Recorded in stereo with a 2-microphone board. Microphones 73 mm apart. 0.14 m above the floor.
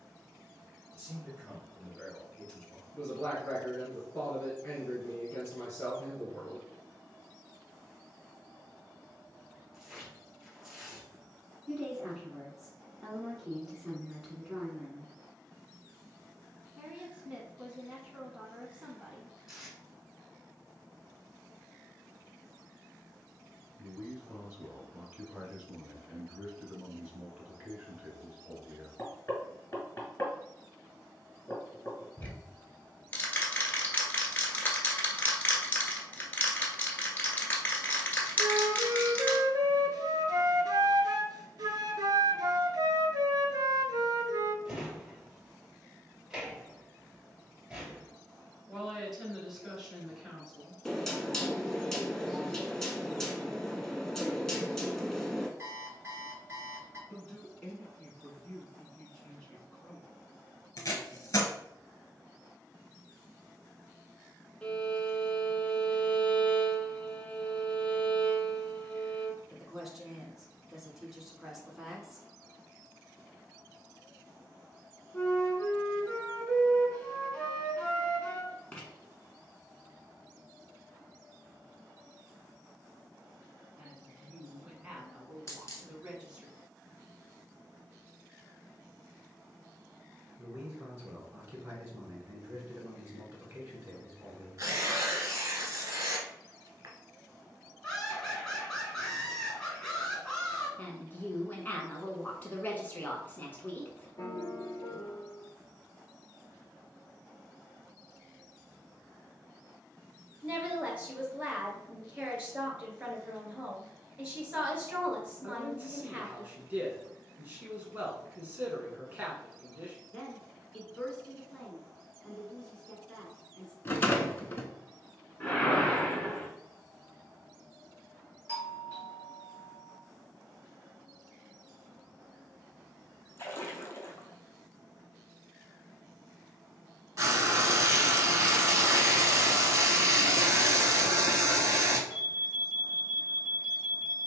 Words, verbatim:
It seemed to come from the barrel of Peter's bottle. It was a black record, and the thought of it angered me against myself and the world. Two days afterwards, Elinor came to summon her to the drawing room. Harriet Smith was the natural daughter of somebody. Louise Boswell occupied his mind and drifted among these multiplication tables all year. While I attend the discussion in the council, we'll do anything for you if you change your clothes. But the question is, does a teacher suppress the facts? Louise Boswell occupied his mind and drifted among these multiplication tables all week. And you and Anna will walk to the registry office next week. Nevertheless, she was glad when the carriage stopped in front of her own home, and she saw Estralla smiling and happy. How she did, and she was well, considering her captive condition. Then it burst into flame, and the Lucy stepped back and...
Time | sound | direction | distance
0.9 | a man speaking | 15° right (ahead or behind) | 1.8 m
2.9 | a man speaking | 20° left (ahead or behind) | 1.5 m
9.7 | tearing paper | 5° right (ahead or behind) | 1.6 m
11.7 | a woman speaking | 5° right (ahead or behind) | 1.5 m
16.8 | a woman speaking | 15° right (ahead or behind) | 1.1 m
19.5 | tape being pulled | 10° right (ahead or behind) | 1.5 m
23.8 | a man speaking | 15° right (ahead or behind) | 1.7 m
29.0 | knocking | 30° left (ahead or behind) | 1.7 m
32.2 | ticking | 25° left (ahead or behind) | 1.2 m
38.4 | a flute | 65° right (ahead or behind) | 0.5 m
44.6 | a drawer | 15° right (ahead or behind) | 1.2 m
48.7 | a woman speaking | 5° right (ahead or behind) | 1.7 m
50.9 | knocking | 5° left (ahead or behind) | 0.9 m
55.6 | an alarm clock | 40° right (ahead or behind) | 0.9 m
57.1 | a man speaking | 10° left (ahead or behind) | 1.0 m
60.8 | tape being pulled | 45° left (ahead or behind) | 1.0 m
64.6 | a violin | 15° left (ahead or behind) | 0.6 m
69.5 | a woman speaking | 5° right (ahead or behind) | 1.1 m
75.1 | a flute | 15° left (ahead or behind) | 1.1 m
78.7 | writing | 15° left (ahead or behind) | 1.2 m
83.8 | a woman speaking | 15° right (ahead or behind) | 1.1 m
85.5 | a dropped coin | 45° left (ahead or behind) | 0.9 m
90.4 | a man speaking | 30° right (ahead or behind) | 1.2 m
94.6 | tearing paper | 45° right (ahead or behind) | 1.1 m
97.8 | laughter | 10° left (ahead or behind) | 1.6 m
100.8 | a woman speaking | 25° left (ahead or behind) | 1.1 m
104.2 | a piano | 55° left (ahead or behind) | 0.8 m
110.4 | a woman speaking | 20° right (ahead or behind) | 1.8 m
115.4 | a man speaking | 25° right (ahead or behind) | 1.1 m
120.1 | a woman speaking | 10° left (ahead or behind) | 1.4 m
123.8 | a rattle | 30° left (ahead or behind) | 0.6 m
125.4 | a whoosh | 20° left (ahead or behind) | 1.1 m
128.5 | a doorbell | 20° left (ahead or behind) | 1.9 m
133.4 | a splash | 35° left (ahead or behind) | 0.7 m
137.2 | frying | 45° right (ahead or behind) | 0.6 m
142.1 | an alarm | 30° right (ahead or behind) | 1.1 m